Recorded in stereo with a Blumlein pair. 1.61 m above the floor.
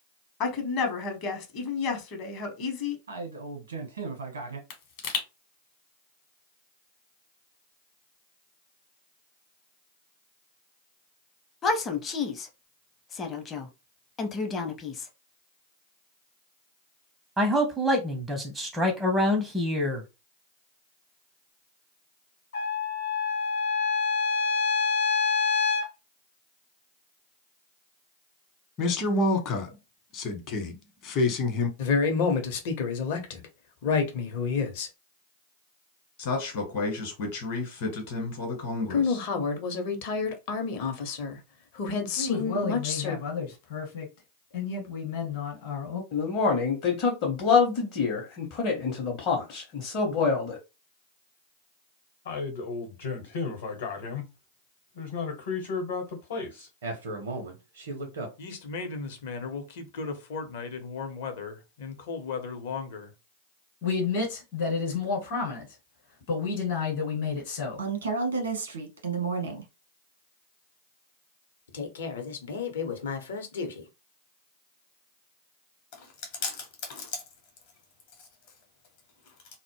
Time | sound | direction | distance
0.4 | a woman speaking | 40° left | 0.8 m
3.1 | a man speaking | 70° right | 0.8 m
4.7 | a pop | 45° left | 0.9 m
11.6 | a woman speaking | 25° left | 0.6 m
17.4 | a man speaking | 10° right | 0.5 m
22.5 | a trumpet | 60° left | 0.8 m
28.8 | a man speaking | 35° left | 0.8 m
31.8 | a man speaking | 50° left | 0.6 m
36.2 | a man speaking | 45° left | 1.0 m
38.9 | a woman speaking | 45° left | 0.7 m
42.2 | a man speaking | 50° left | 1.0 m
46.1 | a man speaking | 40° left | 0.7 m
52.2 | a man speaking | 60° left | 0.9 m
56.8 | a man speaking | 60° right | 0.6 m
58.4 | a man speaking | 55° left | 0.7 m
63.8 | a man speaking | 50° left | 0.9 m
67.8 | a woman speaking | 65° right | 0.9 m
71.7 | a woman speaking | 65° left | 0.7 m
75.9 | chewing | 50° left | 0.8 m